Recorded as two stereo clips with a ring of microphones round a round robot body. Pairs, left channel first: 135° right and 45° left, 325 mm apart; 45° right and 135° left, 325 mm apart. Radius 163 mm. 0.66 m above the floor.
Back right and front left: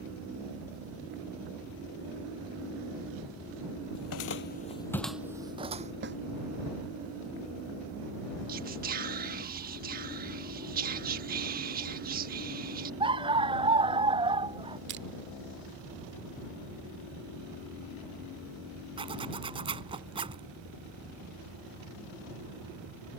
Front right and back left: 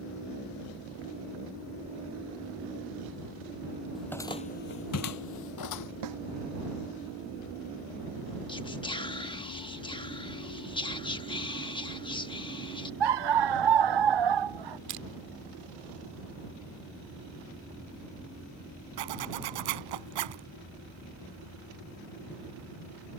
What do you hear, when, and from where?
4.0 s footsteps: 135° right; by 5.9 s 20° right
6.0 s a snare drum: 105° left
8.5 s whispering: 15° left
13.0 s a dog barking: 120° left
14.9 s crushing: 100° left
19.0 s a zipper: 120° left